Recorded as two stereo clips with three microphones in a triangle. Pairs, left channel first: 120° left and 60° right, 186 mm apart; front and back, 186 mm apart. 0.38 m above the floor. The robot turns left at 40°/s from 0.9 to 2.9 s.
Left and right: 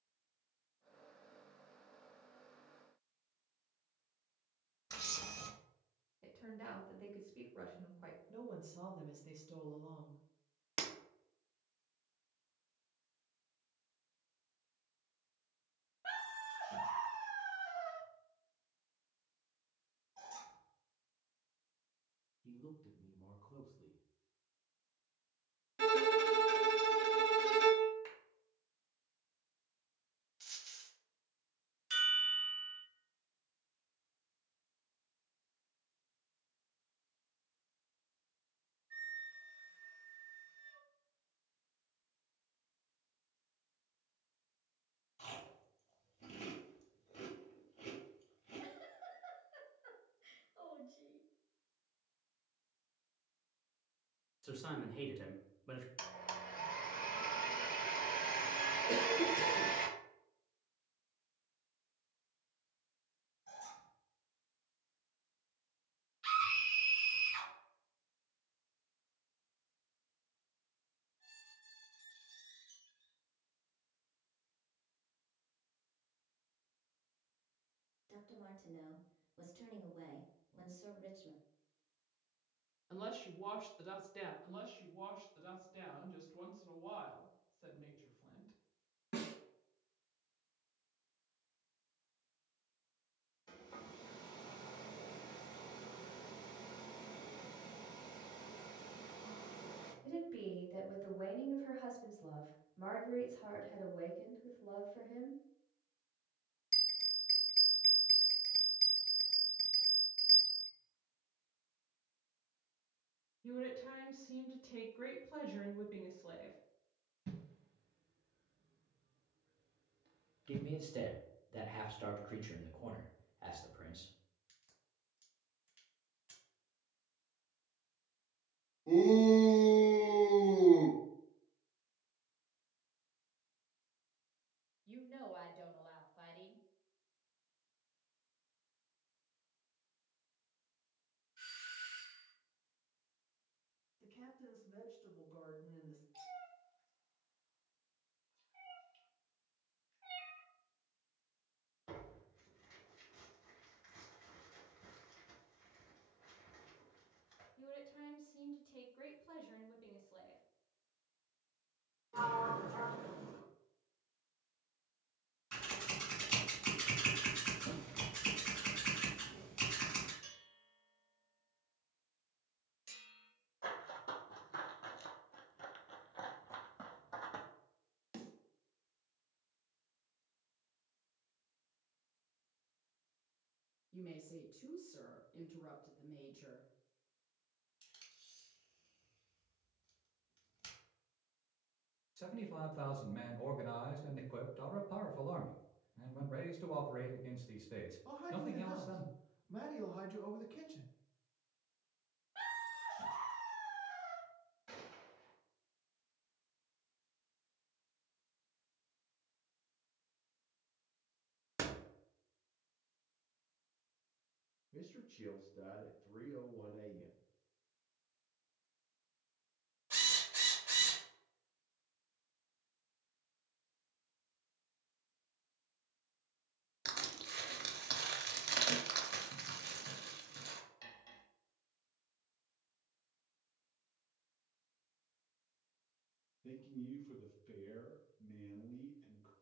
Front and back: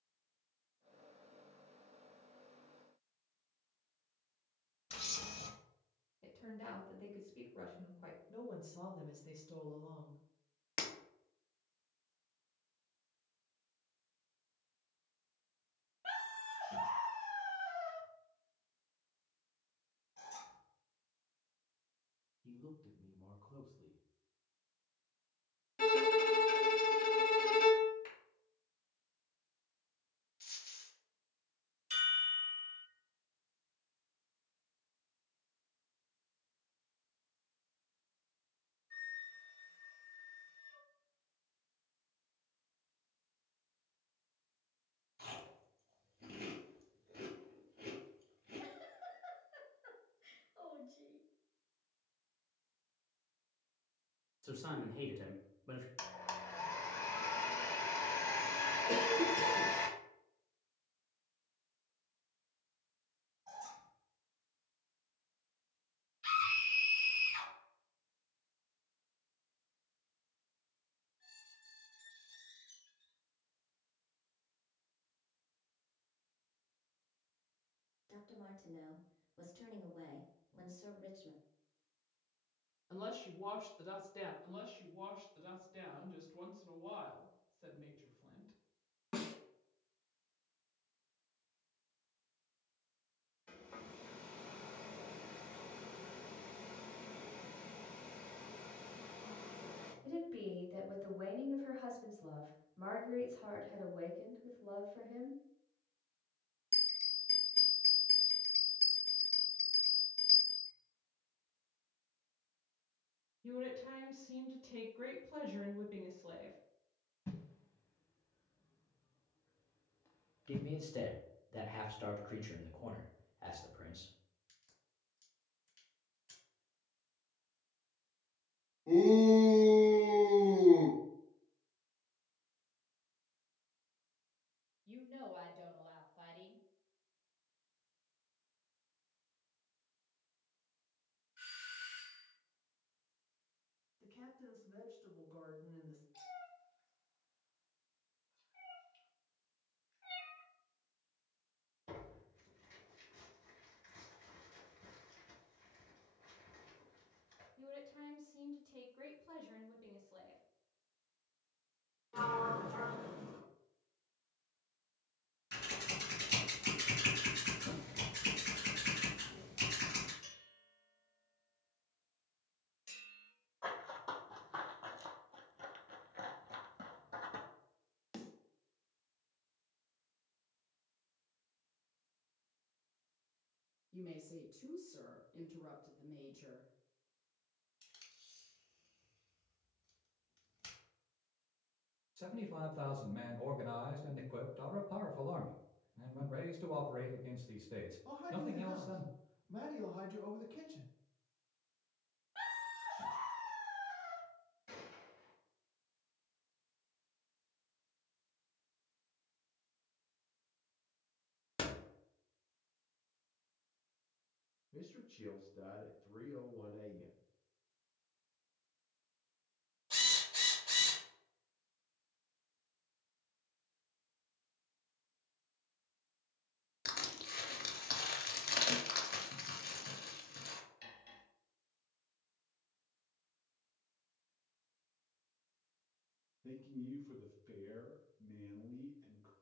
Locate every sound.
4.9 s a camera shutter: 50° left, 1.0 m
6.2 s a woman speaking: 15° left, 1.4 m
8.3 s a woman speaking: 55° right, 1.2 m
10.8 s breaking glass: 10° right, 0.6 m
16.0 s laughter: 170° left, 1.0 m
20.2 s a squeak: 5° left, 1.0 m
22.4 s a man speaking: 135° left, 1.5 m
25.8 s a violin: 45° right, 0.5 m
28.1 s a clap: 5° left, 1.4 m
30.4 s a dropped coin: 30° left, 0.8 m
31.9 s a chime: 150° right, 1.5 m
38.9 s a flute: 150° left, 0.8 m
45.2 s chewing: 165° left, 0.8 m
48.6 s a giggle: 120° right, 1.9 m
54.4 s a man speaking: 150° right, 0.9 m
56.0 s a blender: 75° left, 0.6 m
58.9 s a cough: 175° right, 1.2 m
63.5 s a squeak: 115° left, 1.0 m
66.2 s a scream: 150° right, 1.5 m
71.2 s a squeak: 170° right, 1.3 m
78.1 s a woman speaking: 60° right, 1.0 m
82.9 s a woman speaking: 35° left, 0.8 m
84.4 s a woman speaking: 125° right, 1.9 m
89.1 s a snare drum: 90° left, 0.8 m
93.5 s a hair dryer: 75° left, 0.6 m
100.0 s a woman speaking: 125° right, 1.9 m
106.7 s a bell: 135° left, 0.6 m
113.4 s a woman speaking: 170° right, 0.9 m
117.3 s a whoosh: 80° right, 0.5 m
120.5 s a man speaking: 45° right, 1.1 m
124.5 s a crack: 140° right, 1.9 m
128.9 s a shout: 70° left, 1.6 m
134.9 s a woman speaking: 160° right, 1.1 m
141.4 s a doorbell: 110° left, 1.5 m
144.0 s a woman speaking: 105° right, 2.0 m
146.1 s a cat meowing: straight ahead, 1.1 m
151.9 s tearing paper: 145° right, 1.9 m
157.6 s a woman speaking: 145° left, 0.8 m
162.1 s a sliding door: 85° right, 1.3 m
165.5 s scissors: 155° right, 1.0 m
170.2 s a bell: 20° right, 1.1 m
173.6 s running footsteps: 80° left, 1.2 m; by 177.4 s 150° right, 1.1 m
178.1 s a snare drum: 90° right, 0.7 m
183.9 s a woman speaking: 50° left, 1.3 m
187.8 s tape being pulled: 60° left, 1.2 m
192.2 s a man speaking: 155° right, 1.0 m
198.1 s a man speaking: 140° right, 1.5 m
202.3 s laughter: 125° right, 1.8 m
204.7 s a gunshot: 155° right, 1.7 m
211.6 s a door slam: straight ahead, 0.6 m
214.7 s a man speaking: 50° right, 1.2 m
219.9 s a drill: 135° right, 1.4 m
226.8 s crushing: 35° right, 0.5 m
230.8 s cutlery clinking: 175° right, 0.8 m
236.4 s a man speaking: 115° left, 1.3 m